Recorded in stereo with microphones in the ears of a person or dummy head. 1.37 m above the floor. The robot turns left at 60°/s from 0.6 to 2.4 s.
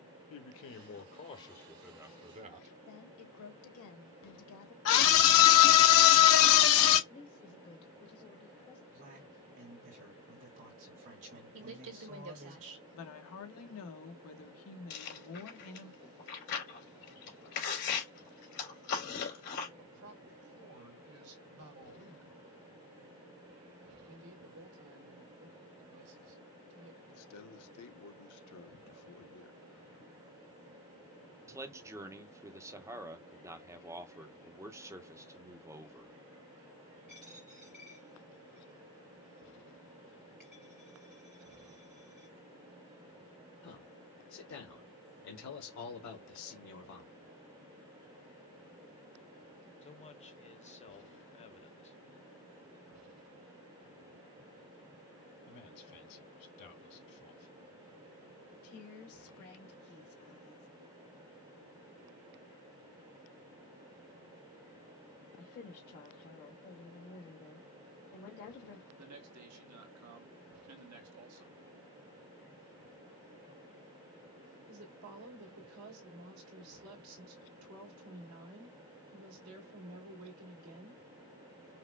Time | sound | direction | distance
0.3 | a man speaking | 70° left | 0.9 m
2.9 | a woman speaking | 70° left (ahead or behind) | 1.0 m
4.8 | a scream | 70° left (ahead or behind) | 1.4 m
7.1 | a woman speaking | 30° left (ahead or behind) | 0.6 m
8.9 | a man speaking | 60° right (ahead or behind) | 1.9 m
11.5 | a woman speaking | 65° right (ahead or behind) | 1.5 m
12.9 | a woman speaking | 75° left (ahead or behind) | 1.1 m
14.9 | chewing | 60° left (ahead or behind) | 3.5 m
19.8 | a man speaking | 80° right | 1.9 m
24.0 | a man speaking | 70° right (ahead or behind) | 1.9 m
27.1 | a man speaking | 80° left | 0.9 m
31.5 | a man speaking | 15° right (ahead or behind) | 0.7 m
37.1 | a dropped coin | 5° right (ahead or behind) | 1.3 m
43.6 | a man speaking | 80° left | 1.1 m
49.8 | a man speaking | 25° left (ahead or behind) | 0.6 m
55.5 | a man speaking | 55° left (ahead or behind) | 2 m
58.5 | a woman speaking | 80° left | 2 m
65.4 | a woman speaking | 55° left (ahead or behind) | 1.0 m
68.9 | a man speaking | 85° right | 1.2 m
74.7 | a woman speaking | 85° right | 1.7 m